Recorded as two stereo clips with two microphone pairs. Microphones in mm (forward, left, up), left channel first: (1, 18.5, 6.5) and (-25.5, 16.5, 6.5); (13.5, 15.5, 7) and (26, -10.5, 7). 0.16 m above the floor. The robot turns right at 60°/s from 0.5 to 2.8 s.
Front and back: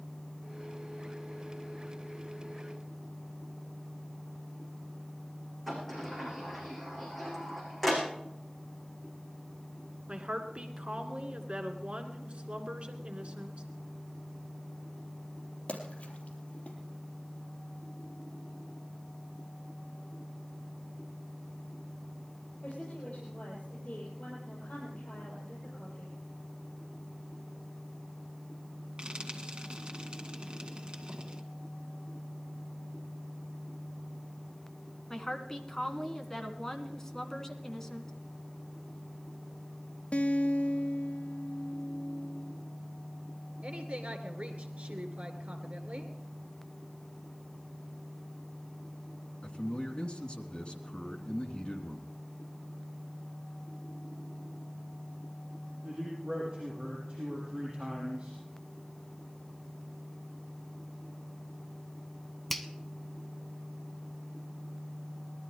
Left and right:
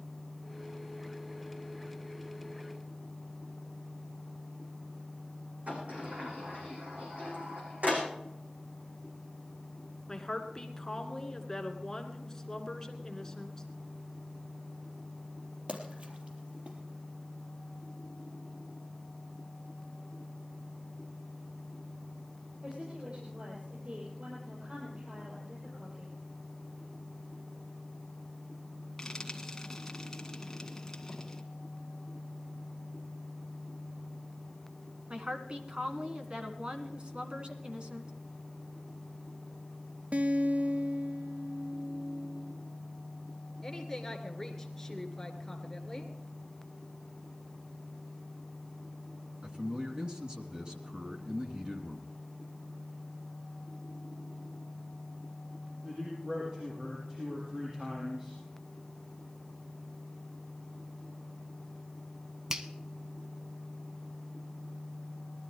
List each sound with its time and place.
5.7 s a sliding door: 85° right, 5.5 m
10.1 s a woman speaking: 175° right, 2 m
15.7 s a splash: 30° right, 3.5 m
22.6 s a woman speaking: 25° right, 5 m
29.0 s frying: straight behind, 1.7 m
35.1 s a woman speaking: 60° right, 1.6 m
40.1 s a guitar: 30° right, 0.6 m
43.6 s a woman speaking: 165° right, 2 m
49.4 s a man speaking: 30° right, 2.5 m
55.8 s a man speaking: 115° right, 5.5 m
62.5 s a finger snap: 80° right, 0.8 m